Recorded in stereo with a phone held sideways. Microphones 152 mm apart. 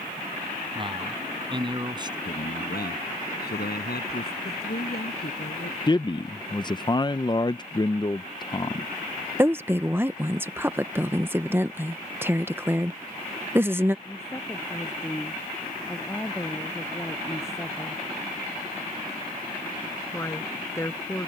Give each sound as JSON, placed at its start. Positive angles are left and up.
{"t": 0.8, "sound": "a man speaking", "side_deg": -35}
{"t": 2.2, "sound": "a man speaking", "side_deg": 85}
{"t": 4.5, "sound": "a woman speaking", "side_deg": 85}
{"t": 5.9, "sound": "a man speaking", "side_deg": 30}
{"t": 9.4, "sound": "a woman speaking", "side_deg": -15}
{"t": 14.1, "sound": "a woman speaking", "side_deg": 15}
{"t": 20.1, "sound": "a woman speaking", "side_deg": 15}